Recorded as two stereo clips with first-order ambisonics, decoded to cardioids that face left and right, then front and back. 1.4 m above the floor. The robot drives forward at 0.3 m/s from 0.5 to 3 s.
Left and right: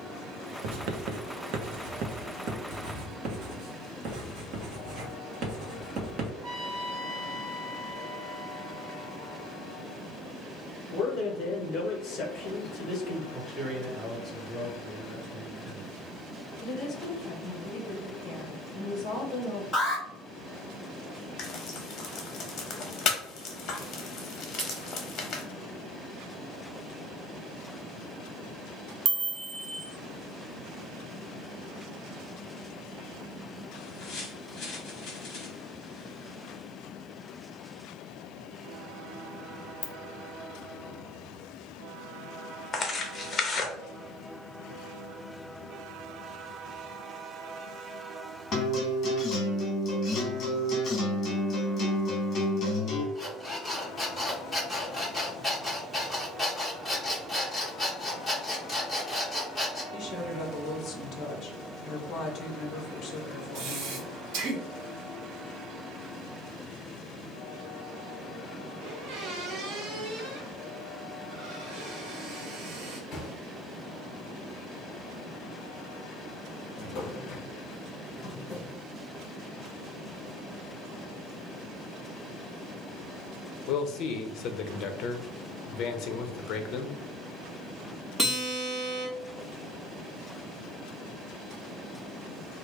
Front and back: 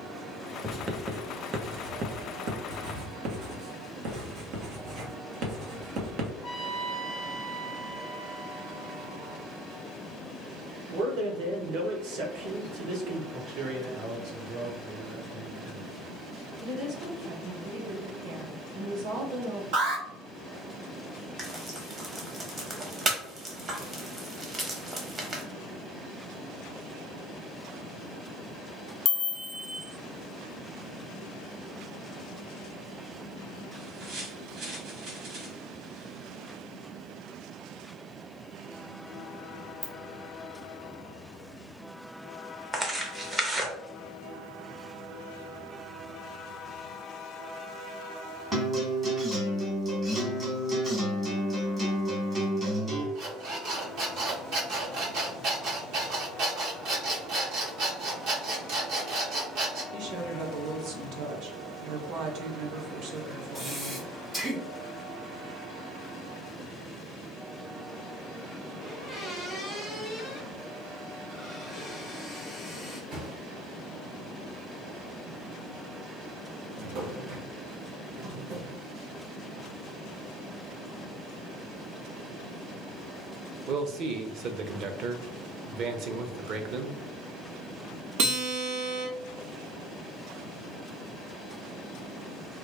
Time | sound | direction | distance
0.6 | writing | 100° right | 0.6 m
6.4 | a trumpet | 95° right | 1.4 m
10.9 | a man speaking | 155° left | 1.1 m
13.3 | a man speaking | 175° right | 1.7 m
16.6 | a woman speaking | 150° left | 1.2 m
19.7 | an alarm | 165° left | 2.0 m
21.4 | frying | 120° left | 0.8 m
24.6 | scissors | 105° right | 0.8 m
29.1 | a chime | 70° right | 1.1 m
33.7 | a bird | 140° left | 1.5 m
39.8 | a ringtone | 95° left | 0.7 m
42.7 | tearing paper | 130° left | 0.6 m
48.5 | a guitar | 120° left | 1.2 m
53.1 | an alarm clock | straight behind | 1.8 m
59.9 | a woman speaking | 150° left | 0.8 m
63.5 | breathing | 110° right | 1.0 m
68.8 | a squeak | 90° right | 1.2 m
73.1 | a thud | 145° left | 1.6 m
76.8 | a drawer | 145° left | 0.8 m
83.7 | a man speaking | 135° left | 0.5 m
88.2 | a guitar | 170° right | 1.5 m